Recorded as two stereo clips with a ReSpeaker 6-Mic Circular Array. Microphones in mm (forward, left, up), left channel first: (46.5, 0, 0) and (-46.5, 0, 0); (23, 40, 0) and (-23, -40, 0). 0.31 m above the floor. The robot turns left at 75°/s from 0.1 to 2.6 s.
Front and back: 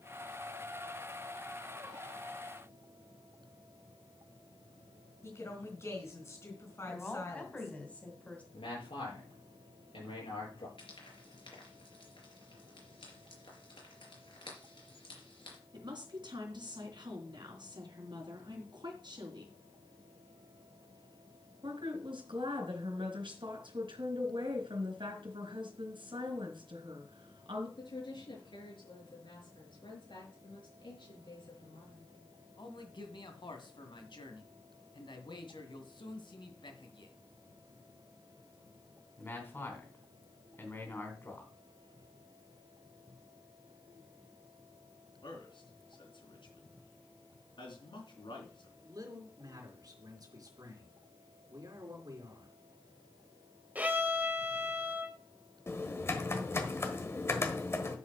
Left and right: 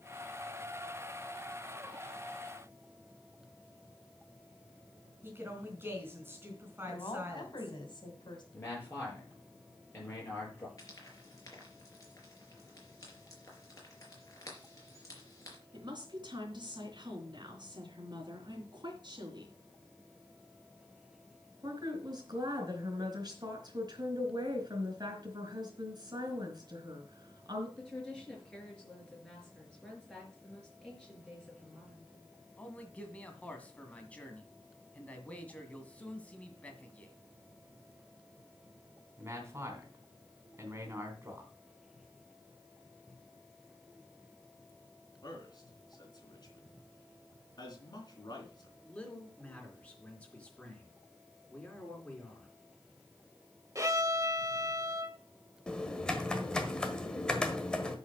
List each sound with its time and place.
5.2 s a woman speaking: 55° right, 3.5 m
6.9 s a woman speaking: 70° left, 2.5 m
8.5 s a man speaking: 5° right, 6.5 m
10.8 s frying: 10° left, 4 m
15.7 s a woman speaking: 150° right, 3.5 m
21.6 s a woman speaking: 160° right, 3.5 m
27.8 s a woman speaking: 20° right, 5.5 m
32.6 s a man speaking: 15° right, 1.9 m
39.2 s a man speaking: 60° right, 3 m
45.2 s a man speaking: 20° left, 3.5 m
48.8 s a man speaking: 140° left, 3.5 m
53.8 s a violin: 120° right, 1.0 m
55.7 s typing on a keyboard: 10° right, 1.3 m